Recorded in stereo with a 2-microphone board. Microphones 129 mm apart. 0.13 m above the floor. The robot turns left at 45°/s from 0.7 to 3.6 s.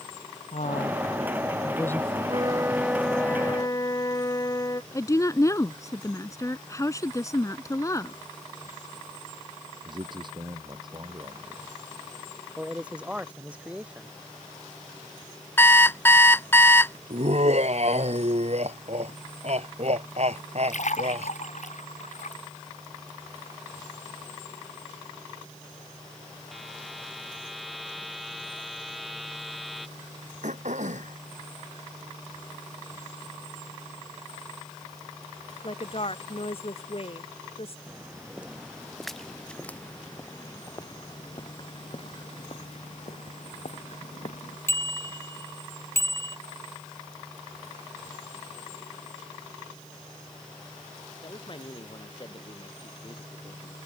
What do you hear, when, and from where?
0.5 s a woman speaking: 60° left (ahead or behind); by 2.1 s 5° left (ahead or behind)
2.2 s a flute: 145° right; by 4.8 s 150° left
4.9 s a woman speaking: 25° left (ahead or behind)
9.8 s a man speaking: 35° right (ahead or behind)
12.6 s a man speaking: 5° right (ahead or behind)
15.6 s an alarm clock: 15° left (ahead or behind)
17.1 s laughter: 55° right (ahead or behind)
20.6 s a splash: 65° left (ahead or behind)
26.5 s a buzzer: centre (ahead or behind)
30.4 s throat clearing: 65° right (ahead or behind)
35.6 s a woman speaking: 45° left (ahead or behind)
37.9 s footsteps: 15° right (ahead or behind); by 44.6 s 60° left (ahead or behind)
44.7 s a bicycle bell: 15° left (ahead or behind)
51.2 s a man speaking: 40° left (ahead or behind)